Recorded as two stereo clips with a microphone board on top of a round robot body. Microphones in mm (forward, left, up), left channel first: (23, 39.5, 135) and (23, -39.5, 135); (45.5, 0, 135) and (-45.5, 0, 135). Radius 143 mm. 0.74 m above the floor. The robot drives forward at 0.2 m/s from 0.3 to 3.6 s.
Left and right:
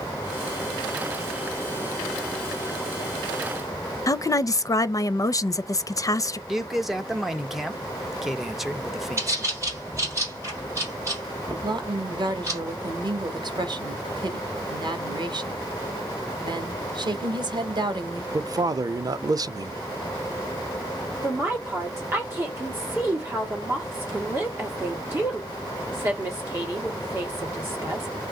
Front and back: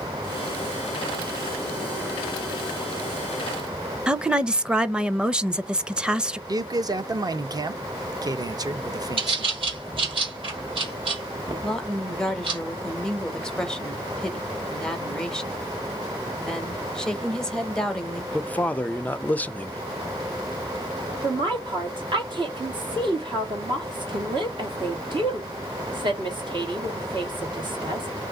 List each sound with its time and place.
4.1 s a woman speaking: 105° left, 0.5 m
6.5 s a man speaking: 175° right, 0.7 m
9.2 s a bird: 150° right, 1.6 m
11.6 s a woman speaking: 80° right, 0.8 m
18.3 s a man speaking: 70° right, 0.5 m
21.2 s a woman speaking: 150° right, 1.6 m